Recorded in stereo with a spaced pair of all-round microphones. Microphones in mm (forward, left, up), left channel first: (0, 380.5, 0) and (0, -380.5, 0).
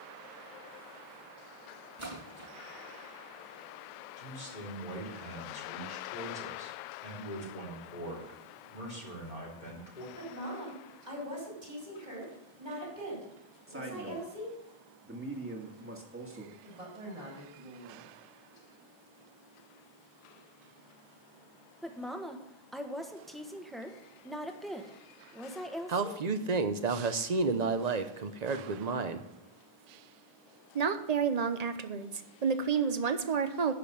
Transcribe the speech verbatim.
Two slim white hands reach towards us, and with one accord, Mercer and I bend toward her. But Mama, I wasn't teasing her, not a bit. Side note, the medium must also... The butler nodded gloomily. But Mama, I wasn't teasing her, not a bit. Was I, Elsie? How few things thou hast seen in thy life compared with mine. Not very long afterwards, when the Queen was once more at home,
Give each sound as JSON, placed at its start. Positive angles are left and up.
{"t": 2.0, "sound": "a splash", "side_deg": -60, "distance_m": 5.5}
{"t": 4.2, "sound": "a man speaking", "side_deg": 75, "distance_m": 4.5}
{"t": 10.2, "sound": "a woman speaking", "side_deg": -80, "distance_m": 5.0}
{"t": 13.7, "sound": "a man speaking", "side_deg": -15, "distance_m": 1.5}
{"t": 16.6, "sound": "a woman speaking", "side_deg": -55, "distance_m": 5.0}
{"t": 21.8, "sound": "a woman speaking", "side_deg": 0, "distance_m": 1.2}
{"t": 25.9, "sound": "a man speaking", "side_deg": -60, "distance_m": 1.0}
{"t": 30.8, "sound": "a woman speaking", "side_deg": -60, "distance_m": 0.9}